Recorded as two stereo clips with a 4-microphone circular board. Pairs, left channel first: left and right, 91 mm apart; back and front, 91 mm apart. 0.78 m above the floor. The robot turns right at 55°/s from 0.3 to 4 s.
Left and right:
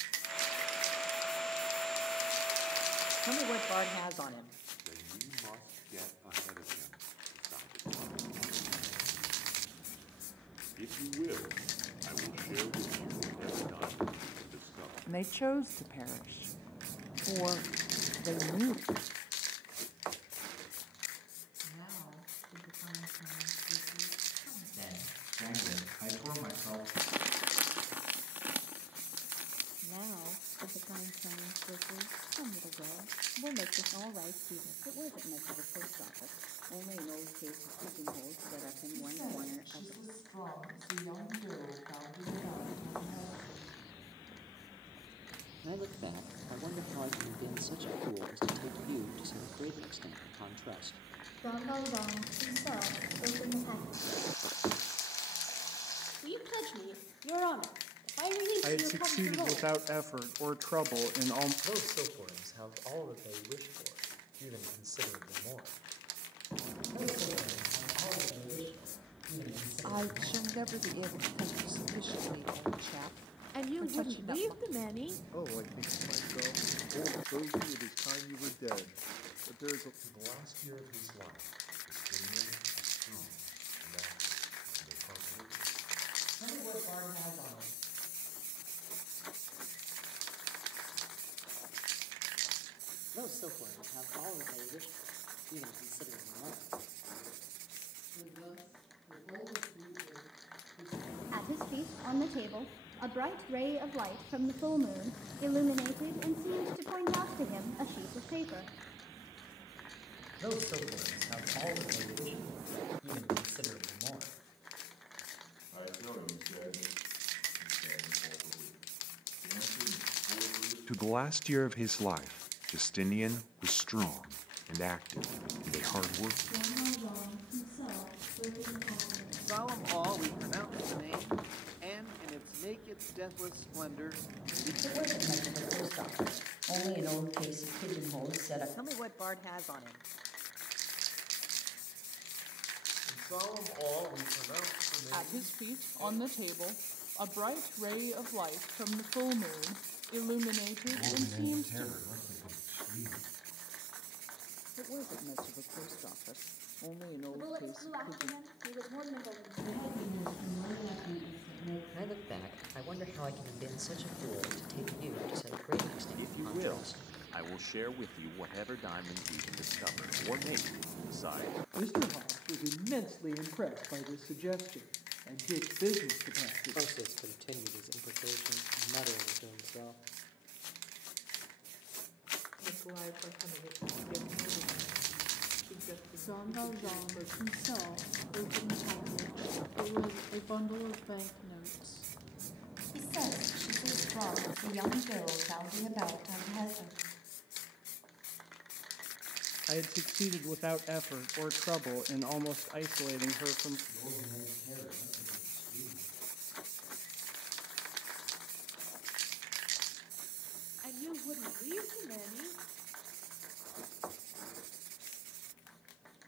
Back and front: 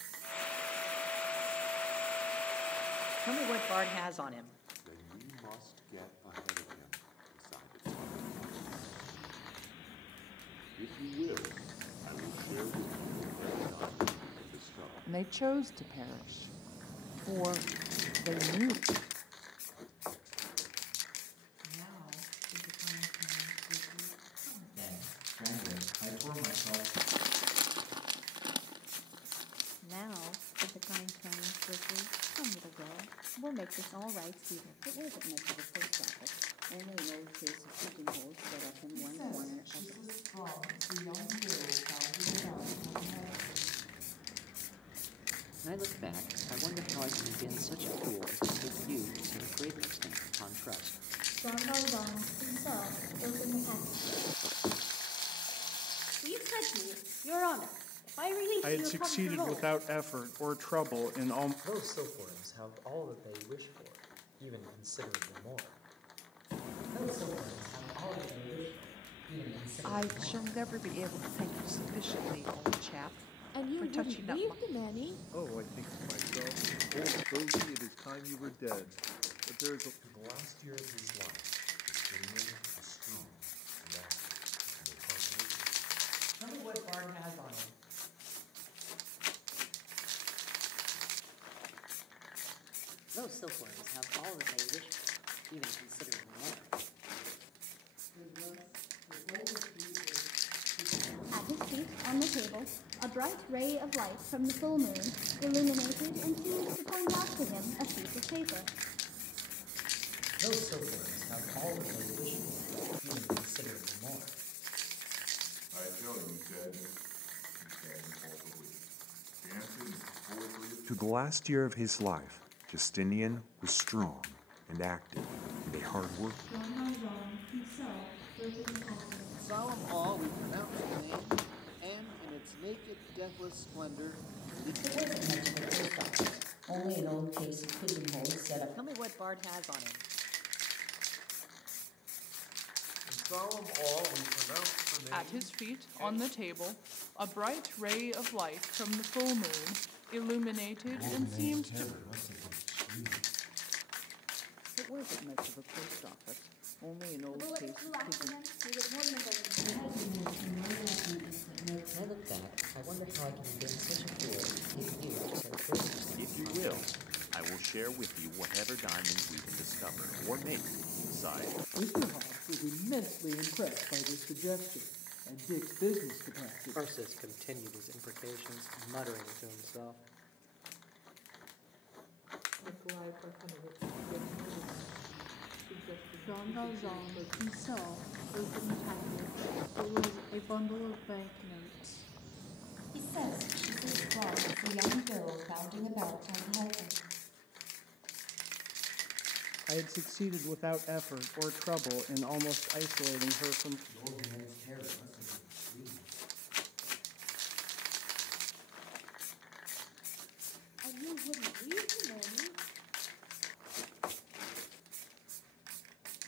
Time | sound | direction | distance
3.3 | a man speaking | 40° left | 1.6 m
4.8 | a man speaking | 155° right | 2 m
10.8 | a man speaking | 25° right | 1.6 m
15.1 | a woman speaking | 35° left | 0.7 m
21.6 | a woman speaking | 35° left | 7.5 m
24.8 | a man speaking | 20° right | 8 m
26.9 | crumpling | 25° right | 1.1 m
29.8 | a woman speaking | 90° right | 0.9 m
34.9 | a woman speaking | 20° right | 1.4 m
38.9 | a woman speaking | 130° left | 7 m
45.6 | a man speaking | 80° right | 1.6 m
51.4 | a woman speaking | 140° left | 4 m
53.9 | frying | 145° left | 6 m
56.2 | a woman speaking | 110° left | 2.5 m
58.6 | a man speaking | 85° right | 0.9 m
61.6 | a man speaking | 45° right | 2.5 m
66.9 | a man speaking | 65° right | 6.5 m
69.8 | a woman speaking | 80° right | 1.1 m
73.5 | a woman speaking | 175° left | 1.0 m
75.3 | a man speaking | 125° left | 0.6 m
80.0 | a man speaking | 55° right | 3.5 m
86.4 | a man speaking | 70° left | 5 m
93.1 | a man speaking | 105° right | 2 m
98.1 | a woman speaking | 15° right | 7.5 m
101.3 | a woman speaking | 35° right | 1.5 m
110.4 | a man speaking | 20° right | 4.5 m
115.7 | a man speaking | 65° left | 7 m
120.9 | a man speaking | 20° left | 0.5 m
126.5 | a woman speaking | 115° left | 9 m
129.3 | a man speaking | 15° right | 1.2 m
134.8 | a woman speaking | 5° right | 5.5 m
138.8 | a man speaking | 35° left | 0.9 m
143.1 | a man speaking | 110° left | 3.5 m
145.1 | a woman speaking | 90° right | 1.1 m
150.9 | a man speaking | 160° right | 5 m
154.8 | a woman speaking | 65° left | 0.8 m
157.3 | a woman speaking | 135° right | 2.5 m
159.6 | a woman speaking | 135° left | 5.5 m
161.9 | a man speaking | straight ahead | 3 m
166.2 | a man speaking | 50° right | 0.6 m
171.8 | a woman speaking | 170° left | 1.5 m
176.8 | a man speaking | 75° left | 1.6 m
182.6 | a woman speaking | 15° left | 2.5 m
186.3 | a woman speaking | 130° left | 1.4 m
192.9 | a woman speaking | 5° right | 5 m
199.7 | a man speaking | 20° right | 0.5 m
203.9 | a man speaking | 115° left | 6.5 m
210.8 | a woman speaking | straight behind | 1.9 m